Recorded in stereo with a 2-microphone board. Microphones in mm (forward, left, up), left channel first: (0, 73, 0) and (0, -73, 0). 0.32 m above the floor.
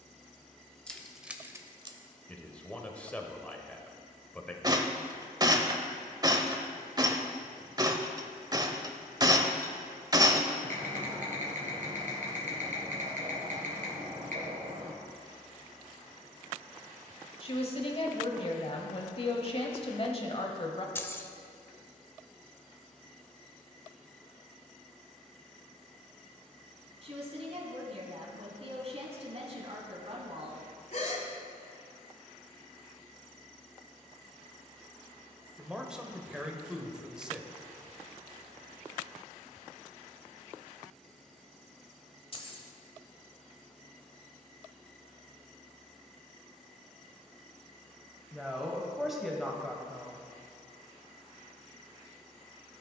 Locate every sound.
0.9 s keys jangling: 10° left (ahead or behind), 0.9 m; by 2.0 s 40° right (ahead or behind), 0.8 m
2.3 s a man speaking: 10° left (ahead or behind), 0.9 m
4.6 s a rattle: 30° right (ahead or behind), 0.7 m
10.6 s typing on a keyboard: 60° right (ahead or behind), 3.5 m
17.4 s a woman speaking: 40° left (ahead or behind), 1.2 m
20.9 s keys jangling: 15° left (ahead or behind), 0.6 m
27.0 s a woman speaking: 45° right (ahead or behind), 2.5 m
30.9 s a gasp: 55° left (ahead or behind), 1.4 m
35.6 s a man speaking: 5° right (ahead or behind), 1.0 m
42.3 s keys jangling: 40° left (ahead or behind), 1.1 m
48.3 s a woman speaking: 5° right (ahead or behind), 1.6 m